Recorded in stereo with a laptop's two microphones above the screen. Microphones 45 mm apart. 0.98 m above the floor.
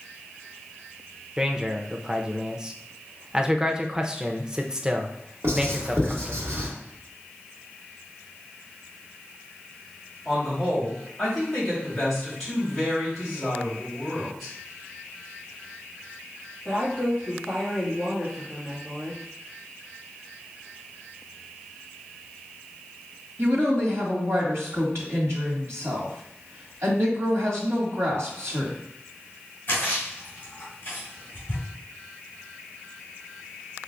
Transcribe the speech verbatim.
"Stranger," replied Eumaeus, "as regards your question, sit still. Make yourself comfortable." On the whole, I think they get the best of two very desirable worlds. But I'd go through fire and water for her, my lord. He would only have a wider scope to injure himself, and Negro has no grasp, sir.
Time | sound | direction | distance
1.4 | a man speaking | 20° right (ahead or behind) | 0.6 m
5.4 | writing | 65° right (ahead or behind) | 2.5 m
10.2 | a man speaking | 5° left (ahead or behind) | 2.5 m
16.6 | a woman speaking | 5° right (ahead or behind) | 1.6 m
23.4 | a woman speaking | 85° right | 1.8 m
29.7 | a splash | 50° left (ahead or behind) | 2 m